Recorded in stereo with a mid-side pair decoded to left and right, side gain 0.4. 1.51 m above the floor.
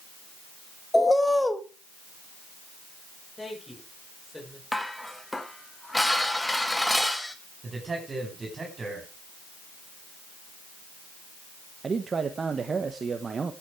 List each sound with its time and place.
0.9 s a bird: 15° left, 1.7 m
3.4 s a woman speaking: 15° left, 6 m
4.7 s dishes clattering: 10° left, 1.7 m
7.6 s a man speaking: 40° right, 6 m
11.8 s a man speaking: 40° right, 1.2 m